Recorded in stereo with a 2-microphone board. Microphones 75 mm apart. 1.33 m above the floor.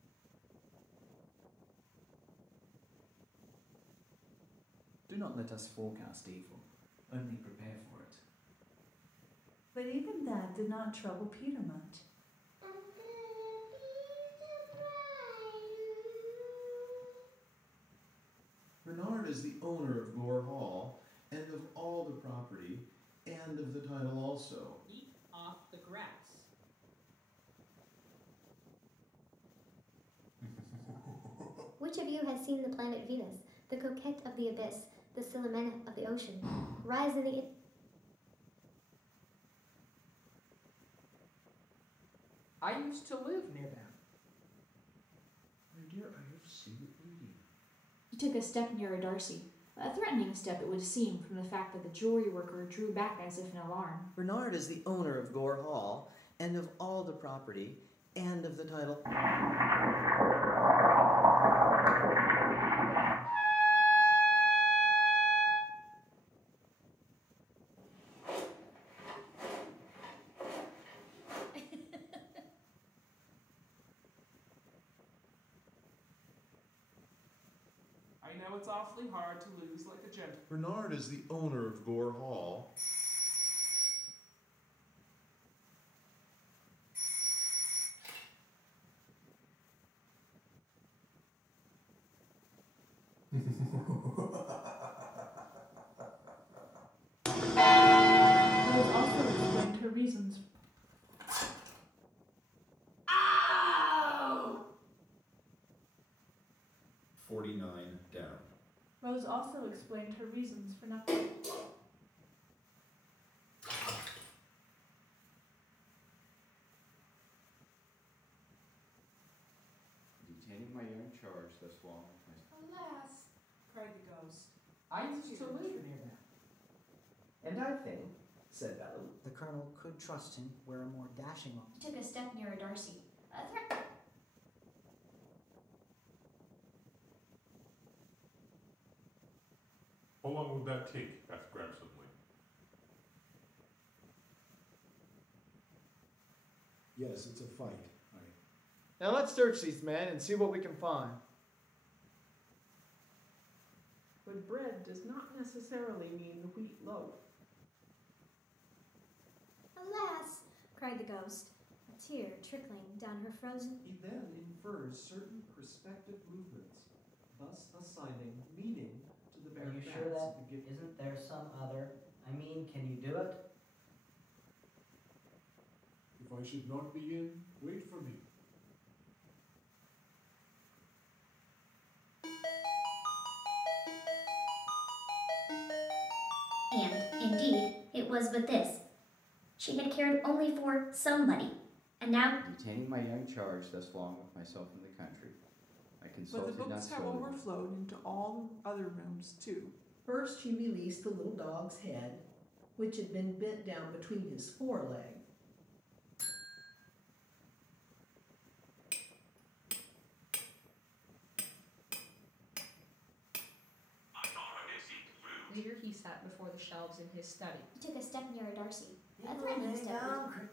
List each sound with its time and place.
5.1 s a man speaking: 45° right (ahead or behind), 0.5 m; by 8.2 s 15° right (ahead or behind), 1.8 m
9.8 s a woman speaking: 30° left (ahead or behind), 1.0 m
12.6 s singing: 75° right (ahead or behind), 0.5 m
18.9 s a man speaking: 80° right, 1.3 m
24.9 s a man speaking: 65° right (ahead or behind), 0.9 m
30.4 s laughter: 15° right (ahead or behind), 1.1 m
31.8 s a woman speaking: 55° right (ahead or behind), 0.7 m
36.4 s breathing: 20° left (ahead or behind), 0.8 m
42.6 s a woman speaking: 30° left (ahead or behind), 0.9 m
45.7 s a man speaking: 10° right (ahead or behind), 0.7 m
48.1 s a woman speaking: 30° left (ahead or behind), 0.6 m
54.2 s a man speaking: 45° left (ahead or behind), 0.5 m
59.0 s boiling: 70° right (ahead or behind), 1.7 m
63.2 s a trumpet: 25° left (ahead or behind), 1.0 m
67.8 s a drawer: 10° left (ahead or behind), 2 m
71.5 s a giggle: 10° right (ahead or behind), 0.6 m
78.2 s a woman speaking: 50° right (ahead or behind), 0.8 m
80.5 s a man speaking: 10° left (ahead or behind), 0.6 m
82.8 s a doorbell: 25° right (ahead or behind), 1.6 m
88.0 s a camera shutter: 35° right (ahead or behind), 2 m
93.3 s laughter: 80° right, 1.6 m
97.2 s a bell: 10° left (ahead or behind), 0.5 m
98.7 s a woman speaking: 85° right, 1.3 m
100.5 s a zipper: 55° right (ahead or behind), 1.4 m
103.1 s a scream: 20° left (ahead or behind), 1.8 m
107.2 s a man speaking: 15° left (ahead or behind), 1.9 m
109.0 s a woman speaking: 55° right (ahead or behind), 1.4 m
111.1 s a splash: 5° left (ahead or behind), 3 m
113.6 s a splash: 15° left (ahead or behind), 1.0 m
120.2 s a man speaking: 35° left (ahead or behind), 1.4 m
122.5 s a woman speaking: 85° right, 1.5 m
124.9 s a woman speaking: 45° right (ahead or behind), 1.9 m
127.4 s a man speaking: 25° right (ahead or behind), 1.0 m
129.2 s a man speaking: 50° left (ahead or behind), 0.6 m
131.7 s a woman speaking: 20° right (ahead or behind), 2.5 m
133.7 s chopping: centre (ahead or behind), 1.3 m
140.2 s a man speaking: 25° right (ahead or behind), 2.0 m
147.0 s a man speaking: 35° left (ahead or behind), 1.4 m
149.0 s a man speaking: 10° right (ahead or behind), 0.5 m
154.3 s a woman speaking: 40° right (ahead or behind), 0.9 m
159.8 s a woman speaking: 55° left (ahead or behind), 0.7 m
163.8 s a man speaking: 35° right (ahead or behind), 1.6 m
169.6 s a man speaking: 15° right (ahead or behind), 3 m
176.2 s a man speaking: 30° right (ahead or behind), 1.7 m
182.2 s a ringtone: 60° left (ahead or behind), 0.6 m
186.7 s a woman speaking: 5° right (ahead or behind), 1.5 m
192.4 s a man speaking: 55° right (ahead or behind), 0.6 m
196.3 s a woman speaking: 35° left (ahead or behind), 0.7 m
200.1 s a woman speaking: 20° right (ahead or behind), 1.2 m
206.2 s a buzzer: 35° right (ahead or behind), 2.0 m
208.9 s hammering: 15° right (ahead or behind), 0.8 m
214.1 s whispering: 10° left (ahead or behind), 2 m
215.5 s a woman speaking: 45° right (ahead or behind), 0.9 m
217.8 s a woman speaking: 55° left (ahead or behind), 0.7 m
219.2 s singing: 45° right (ahead or behind), 1.3 m